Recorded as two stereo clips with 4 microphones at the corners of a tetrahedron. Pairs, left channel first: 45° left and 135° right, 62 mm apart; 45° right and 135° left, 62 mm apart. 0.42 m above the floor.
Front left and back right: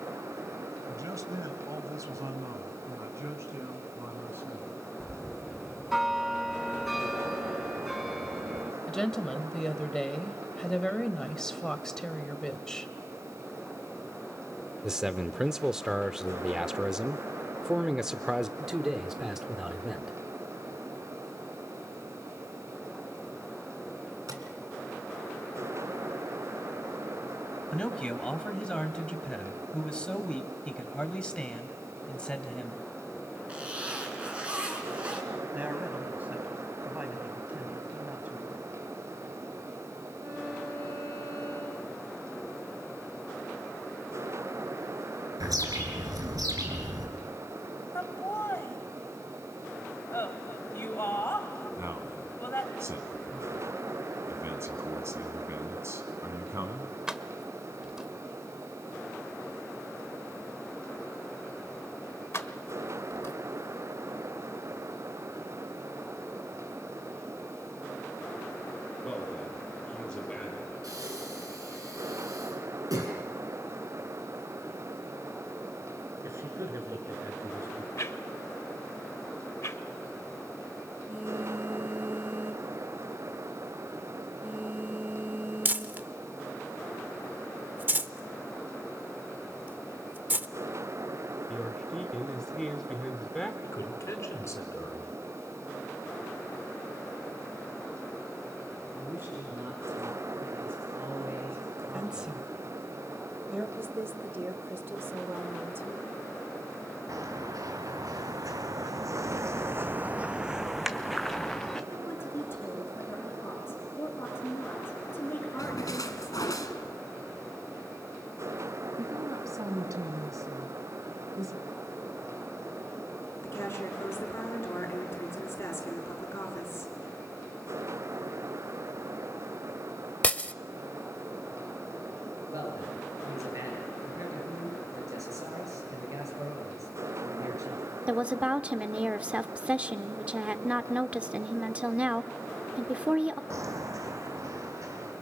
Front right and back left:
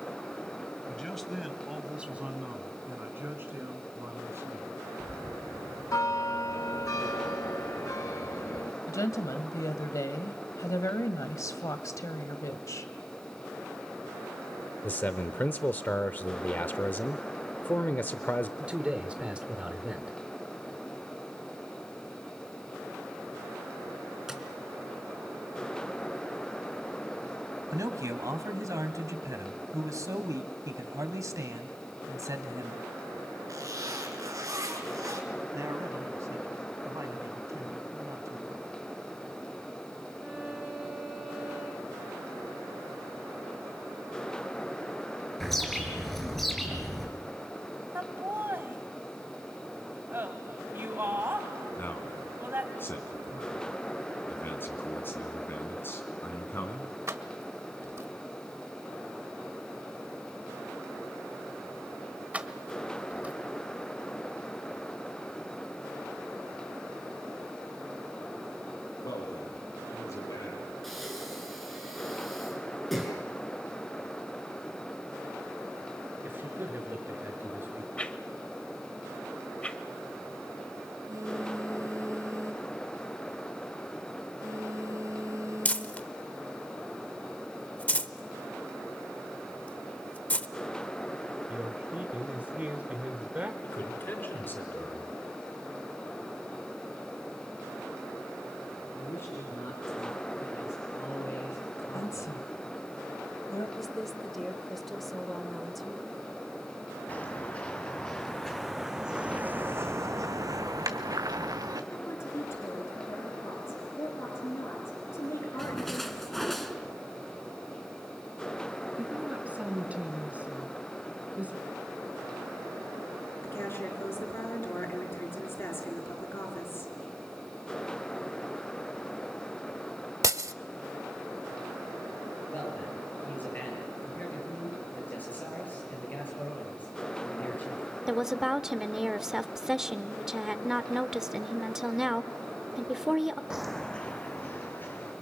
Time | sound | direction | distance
0.9 | a man speaking | 120° right | 2 m
5.0 | a bell | 45° right | 0.5 m
8.9 | a woman speaking | 35° right | 1.8 m
14.8 | a man speaking | 65° right | 0.8 m
18.6 | a man speaking | 160° left | 1.4 m
24.3 | tapping | 145° right | 3 m
27.7 | a man speaking | 115° left | 2.5 m
33.5 | a zipper | 155° left | 5 m
35.5 | a man speaking | 165° left | 3.5 m
40.2 | a violin | 140° right | 9 m
45.4 | a bird | 130° right | 5 m
48.0 | laughter | 85° left | 3 m
51.8 | a man speaking | 95° right | 3 m
57.1 | keys jangling | 150° left | 1.3 m
62.3 | keys jangling | 75° left | 1.4 m
69.0 | a man speaking | 30° right | 10 m
70.8 | breathing | 135° right | 6 m
76.2 | a man speaking | 175° right | 6 m
78.0 | a whoosh | 20° left | 1.1 m
81.1 | a phone buzzing | 165° left | 2.5 m
85.7 | crumpling | 95° right | 0.7 m
91.5 | a man speaking | 115° left | 1.4 m
93.6 | a man speaking | 10° left | 5 m
99.0 | a man speaking | 90° right | 5 m
101.9 | a woman speaking | 60° right | 2.5 m
103.8 | a woman speaking | 135° right | 1.3 m
107.1 | footsteps | 110° right | 2 m
111.9 | a woman speaking | 5° right | 6.5 m
115.6 | a splash | 40° left | 1.9 m
119.0 | a woman speaking | 160° right | 3 m
123.4 | a woman speaking | straight ahead | 5.5 m
130.2 | breaking glass | 110° left | 0.6 m
132.5 | a man speaking | 105° right | 9.5 m
138.1 | a woman speaking | 160° right | 0.9 m
143.5 | footsteps | 150° right | 0.7 m